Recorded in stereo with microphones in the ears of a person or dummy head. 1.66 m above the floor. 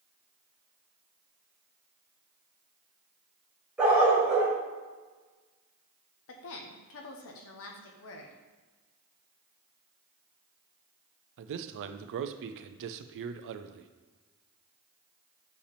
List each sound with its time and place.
3.8 s a dog barking: 5° right (ahead or behind), 2.5 m
6.3 s a woman speaking: 70° left (ahead or behind), 1.0 m
11.4 s a man speaking: 65° right (ahead or behind), 0.5 m